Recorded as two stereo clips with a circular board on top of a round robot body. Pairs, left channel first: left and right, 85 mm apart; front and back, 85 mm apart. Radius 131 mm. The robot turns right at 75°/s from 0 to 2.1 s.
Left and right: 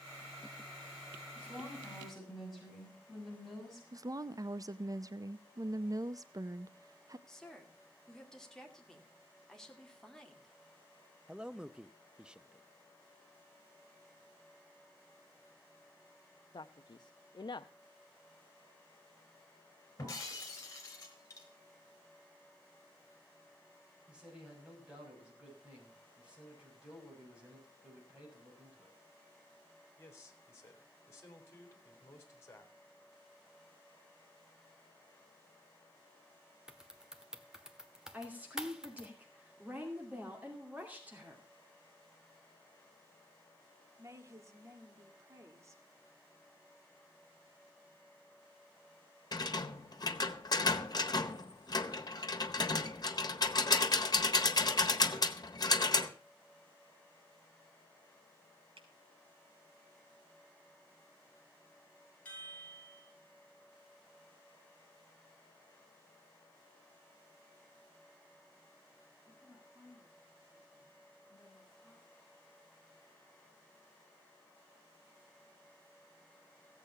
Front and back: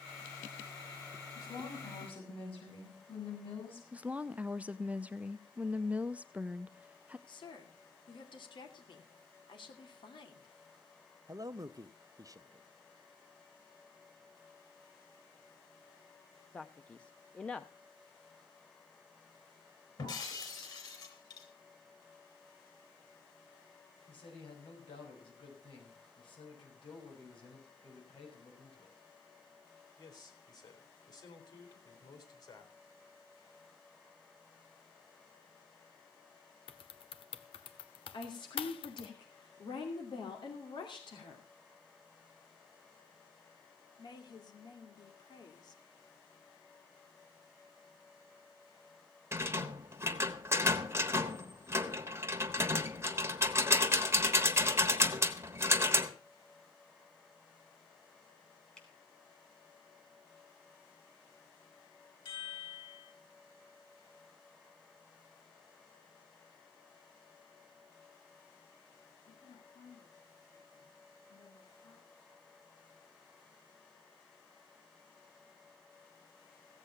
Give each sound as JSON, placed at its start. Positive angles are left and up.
{"t": 1.4, "sound": "a woman speaking", "azimuth_deg": -55, "distance_m": 5.5}
{"t": 3.9, "sound": "a woman speaking", "azimuth_deg": -115, "distance_m": 0.6}
{"t": 7.3, "sound": "a woman speaking", "azimuth_deg": 5, "distance_m": 2.5}
{"t": 11.3, "sound": "a man speaking", "azimuth_deg": -165, "distance_m": 0.6}
{"t": 16.5, "sound": "a man speaking", "azimuth_deg": 75, "distance_m": 0.7}
{"t": 20.0, "sound": "breaking glass", "azimuth_deg": 35, "distance_m": 4.0}
{"t": 24.1, "sound": "a man speaking", "azimuth_deg": -10, "distance_m": 6.0}
{"t": 30.0, "sound": "a man speaking", "azimuth_deg": 30, "distance_m": 4.0}
{"t": 36.7, "sound": "typing on a keyboard", "azimuth_deg": -5, "distance_m": 1.1}
{"t": 38.1, "sound": "a woman speaking", "azimuth_deg": -15, "distance_m": 2.5}
{"t": 44.0, "sound": "a woman speaking", "azimuth_deg": -35, "distance_m": 1.8}
{"t": 49.3, "sound": "a rattle", "azimuth_deg": 125, "distance_m": 1.5}
{"t": 58.8, "sound": "a finger snap", "azimuth_deg": -80, "distance_m": 5.5}
{"t": 62.2, "sound": "a chime", "azimuth_deg": 15, "distance_m": 5.0}
{"t": 69.2, "sound": "a woman speaking", "azimuth_deg": 0, "distance_m": 8.5}